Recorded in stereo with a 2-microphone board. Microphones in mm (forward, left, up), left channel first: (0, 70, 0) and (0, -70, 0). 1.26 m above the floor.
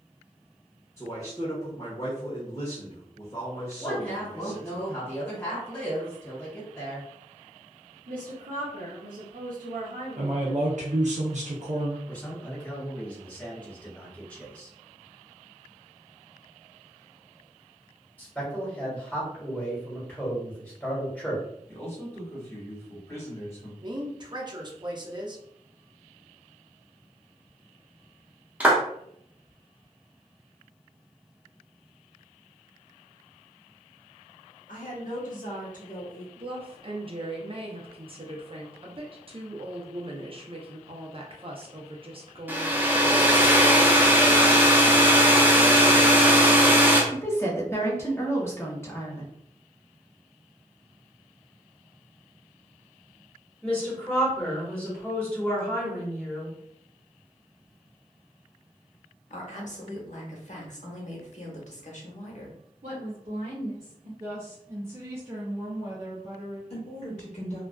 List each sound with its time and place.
1.0 s a man speaking: 25° left (ahead or behind), 0.8 m
3.8 s a woman speaking: 5° left (ahead or behind), 1.6 m
8.1 s a woman speaking: 80° right, 0.6 m
10.2 s a man speaking: 60° right (ahead or behind), 0.6 m
12.1 s a man speaking: 10° left (ahead or behind), 1.6 m
18.2 s a man speaking: 10° left (ahead or behind), 1.4 m
21.7 s a man speaking: 20° left (ahead or behind), 1.4 m
23.8 s a woman speaking: 30° right (ahead or behind), 0.5 m
28.6 s a clap: 10° right (ahead or behind), 0.6 m
34.7 s a woman speaking: 70° left (ahead or behind), 1.0 m
36.4 s a woman speaking: 40° right (ahead or behind), 0.6 m
42.5 s a hair dryer: 15° right (ahead or behind), 0.5 m
47.1 s a woman speaking: 20° left (ahead or behind), 0.8 m
53.6 s a woman speaking: 10° left (ahead or behind), 1.3 m
59.3 s a woman speaking: 60° left (ahead or behind), 0.9 m
62.8 s a woman speaking: 60° right (ahead or behind), 0.8 m
64.2 s a woman speaking: 20° right (ahead or behind), 0.5 m
66.7 s a woman speaking: 60° left (ahead or behind), 0.7 m